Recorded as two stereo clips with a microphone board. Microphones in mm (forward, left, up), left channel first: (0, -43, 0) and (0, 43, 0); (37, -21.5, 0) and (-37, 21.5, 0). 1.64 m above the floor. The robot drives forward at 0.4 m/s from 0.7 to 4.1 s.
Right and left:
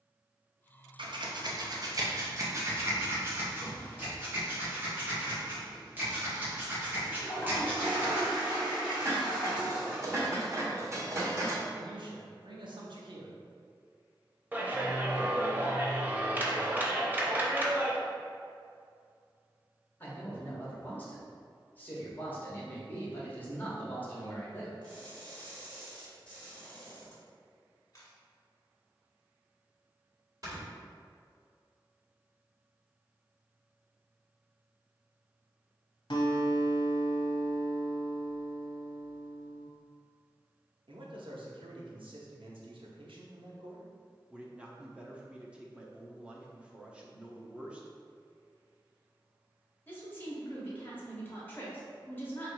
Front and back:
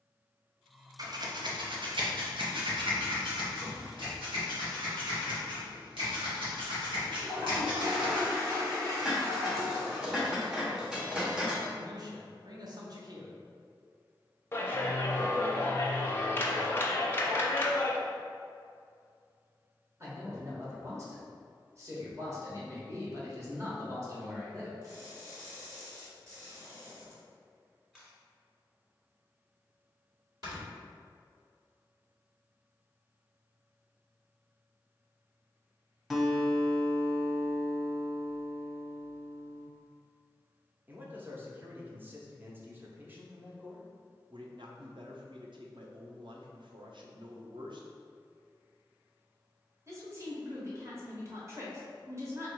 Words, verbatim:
Misha, bring us some tequila. I know of no other Boston. City of Boston it may be, but it is not the Boston where I live. And what does our security consist against usurpation, my lord? Would it not be better for me to take my own life before I should know the worst? This would seem to prove that cats may be taught tricks, which is not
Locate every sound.
1.0 s scissors: 110° left, 0.6 m; by 8.2 s 160° left, 1.5 m
7.2 s a toilet flushing: 160° left, 1.7 m
9.0 s dishes clattering: 75° left, 0.9 m
11.8 s a man speaking: 110° left, 0.8 m
14.5 s a clap: 25° left, 0.7 m
20.0 s a man speaking: 160° right, 1.3 m
24.8 s crushing: 165° right, 1.7 m
27.9 s a camera shutter: 135° right, 1.7 m
30.4 s snoring: 125° left, 2.0 m
36.1 s a guitar: 120° right, 0.7 m
40.9 s a man speaking: 85° left, 0.9 m
44.3 s a man speaking: 170° left, 0.7 m
49.9 s a woman speaking: 155° right, 1.3 m